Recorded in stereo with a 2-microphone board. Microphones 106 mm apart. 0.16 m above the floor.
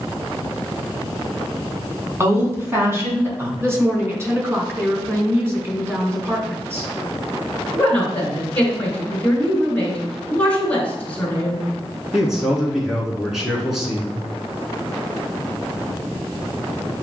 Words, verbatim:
Old-fashioned. This morning at ten o'clock, they were playing music in the Downs apartments. Run up then and get acquainted with your new roommate, Marshall West, Sir Mayor. He had seldom beheld a more cheerful scene.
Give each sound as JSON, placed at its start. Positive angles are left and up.
{"t": 2.2, "sound": "a woman speaking", "side_deg": -25, "distance_m": 1.4}
{"t": 3.6, "sound": "a woman speaking", "side_deg": -25, "distance_m": 1.4}
{"t": 7.7, "sound": "a woman speaking", "side_deg": 15, "distance_m": 2.0}
{"t": 12.1, "sound": "a man speaking", "side_deg": -5, "distance_m": 1.5}